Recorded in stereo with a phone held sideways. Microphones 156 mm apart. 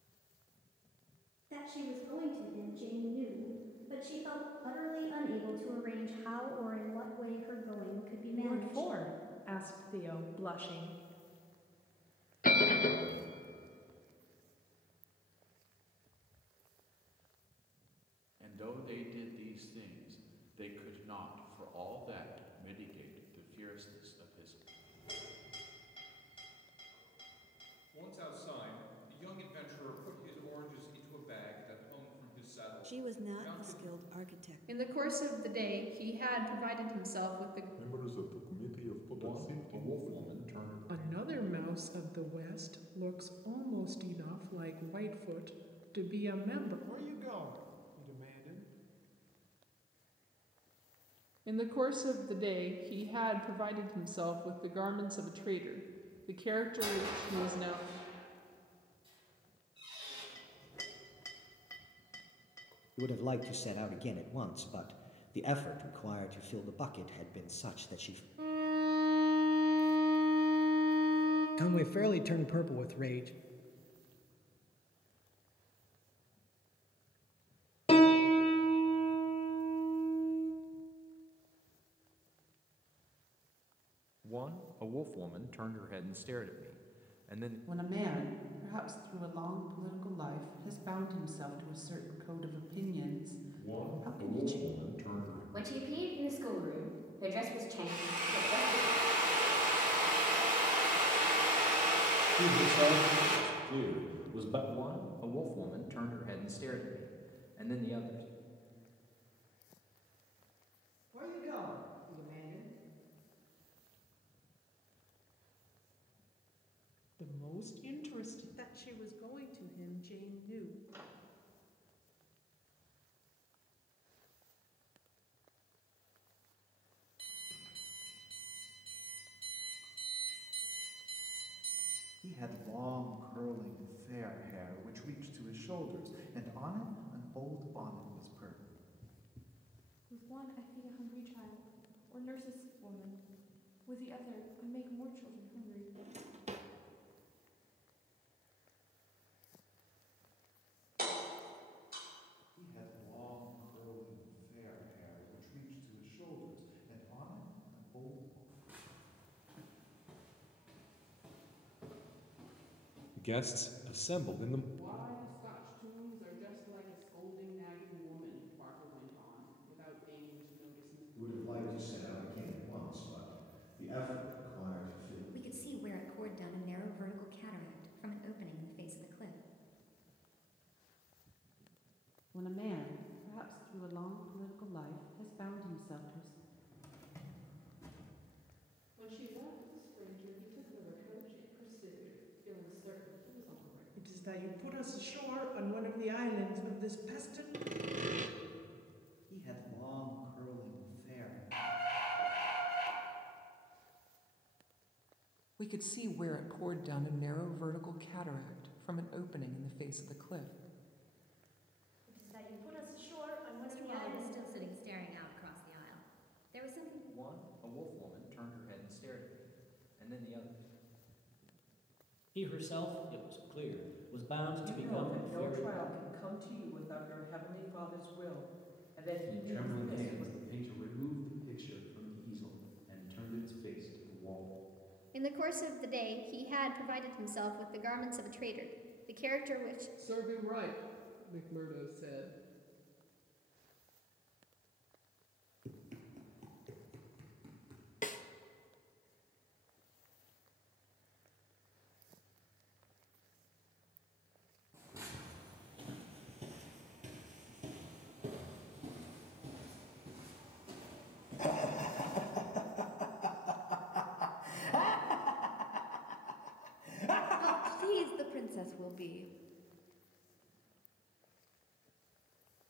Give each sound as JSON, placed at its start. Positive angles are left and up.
{"t": 1.5, "sound": "a woman speaking", "side_deg": -65, "distance_m": 3.5}
{"t": 8.3, "sound": "a woman speaking", "side_deg": 10, "distance_m": 1.0}
{"t": 12.4, "sound": "a bell", "side_deg": 55, "distance_m": 0.8}
{"t": 18.4, "sound": "a man speaking", "side_deg": -35, "distance_m": 1.5}
{"t": 24.7, "sound": "a clink", "side_deg": 35, "distance_m": 6.0}
{"t": 27.9, "sound": "a man speaking", "side_deg": 85, "distance_m": 2.5}
{"t": 32.8, "sound": "a woman speaking", "side_deg": -40, "distance_m": 0.6}
{"t": 34.7, "sound": "a woman speaking", "side_deg": -65, "distance_m": 1.0}
{"t": 37.8, "sound": "a man speaking", "side_deg": 35, "distance_m": 1.1}
{"t": 39.1, "sound": "a man speaking", "side_deg": -70, "distance_m": 1.7}
{"t": 40.9, "sound": "a woman speaking", "side_deg": -75, "distance_m": 1.0}
{"t": 46.9, "sound": "a man speaking", "side_deg": -45, "distance_m": 1.1}
{"t": 51.5, "sound": "a woman speaking", "side_deg": -25, "distance_m": 0.5}
{"t": 56.8, "sound": "a squeak", "side_deg": -35, "distance_m": 4.0}
{"t": 60.4, "sound": "a clink", "side_deg": 20, "distance_m": 1.5}
{"t": 63.0, "sound": "a man speaking", "side_deg": 40, "distance_m": 0.6}
{"t": 68.4, "sound": "a violin", "side_deg": -70, "distance_m": 1.5}
{"t": 71.6, "sound": "a man speaking", "side_deg": 70, "distance_m": 0.5}
{"t": 77.9, "sound": "a piano", "side_deg": 35, "distance_m": 0.6}
{"t": 84.2, "sound": "a man speaking", "side_deg": -10, "distance_m": 0.6}
{"t": 87.7, "sound": "a woman speaking", "side_deg": -25, "distance_m": 1.5}
{"t": 93.6, "sound": "a man speaking", "side_deg": 70, "distance_m": 3.0}
{"t": 95.5, "sound": "a woman speaking", "side_deg": -25, "distance_m": 3.5}
{"t": 97.9, "sound": "a drill", "side_deg": -50, "distance_m": 2.5}
{"t": 102.4, "sound": "a man speaking", "side_deg": -30, "distance_m": 2.0}
{"t": 104.7, "sound": "a man speaking", "side_deg": 15, "distance_m": 1.7}
{"t": 111.1, "sound": "a man speaking", "side_deg": -60, "distance_m": 4.0}
{"t": 117.2, "sound": "a woman speaking", "side_deg": 45, "distance_m": 1.0}
{"t": 118.6, "sound": "a woman speaking", "side_deg": 70, "distance_m": 0.9}
{"t": 120.9, "sound": "a microwave", "side_deg": -15, "distance_m": 1.3}
{"t": 127.2, "sound": "an alarm clock", "side_deg": 30, "distance_m": 2.5}
{"t": 132.2, "sound": "a man speaking", "side_deg": -15, "distance_m": 1.6}
{"t": 138.7, "sound": "footsteps", "side_deg": 20, "distance_m": 1.3}
{"t": 140.1, "sound": "a woman speaking", "side_deg": 15, "distance_m": 2.0}
{"t": 145.9, "sound": "a drawer", "side_deg": -45, "distance_m": 0.7}
{"t": 151.0, "sound": "hammering", "side_deg": -65, "distance_m": 3.0}
{"t": 152.6, "sound": "a man speaking", "side_deg": 55, "distance_m": 4.0}
{"t": 158.5, "sound": "footsteps", "side_deg": -10, "distance_m": 3.0}
{"t": 163.2, "sound": "a man speaking", "side_deg": 40, "distance_m": 0.7}
{"t": 164.7, "sound": "a woman speaking", "side_deg": -60, "distance_m": 1.9}
{"t": 171.2, "sound": "a man speaking", "side_deg": 45, "distance_m": 5.0}
{"t": 175.3, "sound": "a woman speaking", "side_deg": 75, "distance_m": 1.6}
{"t": 182.3, "sound": "a woman speaking", "side_deg": 30, "distance_m": 1.0}
{"t": 186.4, "sound": "a cupboard door", "side_deg": 20, "distance_m": 1.8}
{"t": 189.0, "sound": "a woman speaking", "side_deg": -50, "distance_m": 4.0}
{"t": 194.0, "sound": "a woman speaking", "side_deg": -80, "distance_m": 1.7}
{"t": 197.5, "sound": "sawing", "side_deg": -50, "distance_m": 0.8}
{"t": 199.3, "sound": "a man speaking", "side_deg": 80, "distance_m": 2.5}
{"t": 201.5, "sound": "a scream", "side_deg": 85, "distance_m": 4.5}
{"t": 205.6, "sound": "a woman speaking", "side_deg": 30, "distance_m": 0.8}
{"t": 212.1, "sound": "a woman speaking", "side_deg": -10, "distance_m": 4.0}
{"t": 213.6, "sound": "a woman speaking", "side_deg": -75, "distance_m": 1.3}
{"t": 217.1, "sound": "a man speaking", "side_deg": 20, "distance_m": 1.9}
{"t": 222.3, "sound": "a man speaking", "side_deg": 45, "distance_m": 1.6}
{"t": 224.6, "sound": "a woman speaking", "side_deg": 20, "distance_m": 3.0}
{"t": 229.3, "sound": "a man speaking", "side_deg": 30, "distance_m": 3.5}
{"t": 235.1, "sound": "a woman speaking", "side_deg": -55, "distance_m": 0.9}
{"t": 240.0, "sound": "a woman speaking", "side_deg": -75, "distance_m": 0.8}
{"t": 245.7, "sound": "running footsteps", "side_deg": -55, "distance_m": 2.0}
{"t": 248.0, "sound": "a snare drum", "side_deg": 50, "distance_m": 0.6}
{"t": 254.7, "sound": "footsteps", "side_deg": -15, "distance_m": 2.5}
{"t": 261.4, "sound": "laughter", "side_deg": 50, "distance_m": 1.1}
{"t": 267.4, "sound": "a woman speaking", "side_deg": 65, "distance_m": 0.9}